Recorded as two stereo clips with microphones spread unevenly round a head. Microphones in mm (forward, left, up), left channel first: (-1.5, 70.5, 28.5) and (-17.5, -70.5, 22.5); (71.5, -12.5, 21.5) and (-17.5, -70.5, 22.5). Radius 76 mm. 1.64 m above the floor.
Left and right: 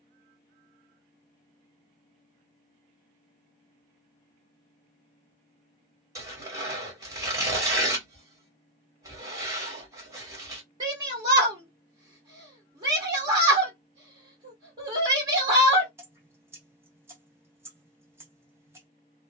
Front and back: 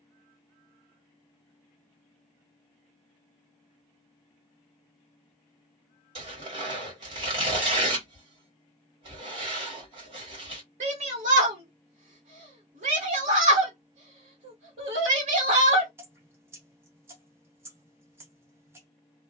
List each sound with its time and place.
6.2 s tearing paper: 155° right, 1.6 m
10.8 s a shout: 155° right, 1.1 m
16.0 s dripping: 145° right, 0.7 m